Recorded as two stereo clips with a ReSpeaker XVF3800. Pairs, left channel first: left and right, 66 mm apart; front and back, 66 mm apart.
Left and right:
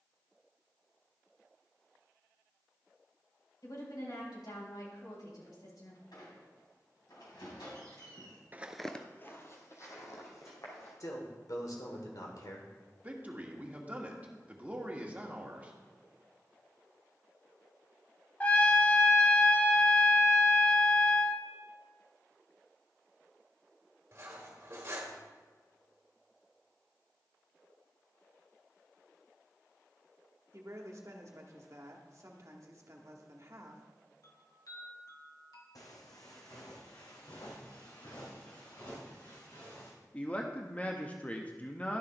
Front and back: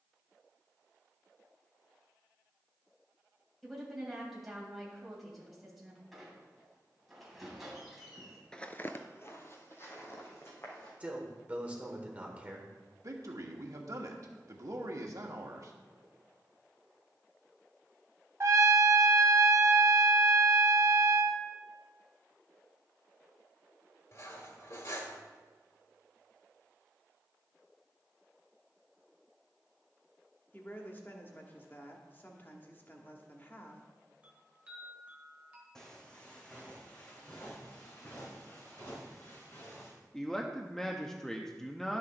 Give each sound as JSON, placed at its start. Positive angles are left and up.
{"t": 3.6, "sound": "a woman speaking", "azimuth_deg": 90, "distance_m": 3.5}
{"t": 6.1, "sound": "a squeak", "azimuth_deg": 90, "distance_m": 3.0}
{"t": 8.5, "sound": "footsteps", "azimuth_deg": -70, "distance_m": 0.7}
{"t": 11.0, "sound": "a man speaking", "azimuth_deg": 110, "distance_m": 1.7}
{"t": 13.0, "sound": "a man speaking", "azimuth_deg": -155, "distance_m": 1.3}
{"t": 18.4, "sound": "a trumpet", "azimuth_deg": 150, "distance_m": 0.6}
{"t": 24.1, "sound": "cutlery clinking", "azimuth_deg": -40, "distance_m": 1.4}
{"t": 30.5, "sound": "a woman speaking", "azimuth_deg": -55, "distance_m": 1.3}
{"t": 34.2, "sound": "a chime", "azimuth_deg": 115, "distance_m": 1.6}
{"t": 35.8, "sound": "footsteps", "azimuth_deg": 80, "distance_m": 1.6}
{"t": 40.1, "sound": "a man speaking", "azimuth_deg": 75, "distance_m": 0.7}